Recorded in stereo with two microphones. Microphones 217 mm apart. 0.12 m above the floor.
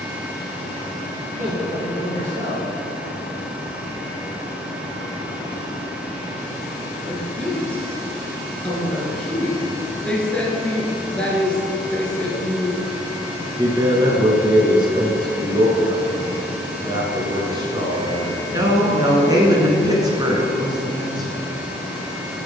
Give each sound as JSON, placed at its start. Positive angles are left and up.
{"t": 1.3, "sound": "a man speaking", "side_deg": -35, "distance_m": 1.9}
{"t": 7.0, "sound": "a woman speaking", "side_deg": 5, "distance_m": 1.4}
{"t": 13.6, "sound": "a man speaking", "side_deg": -20, "distance_m": 1.1}
{"t": 18.5, "sound": "a woman speaking", "side_deg": -20, "distance_m": 1.1}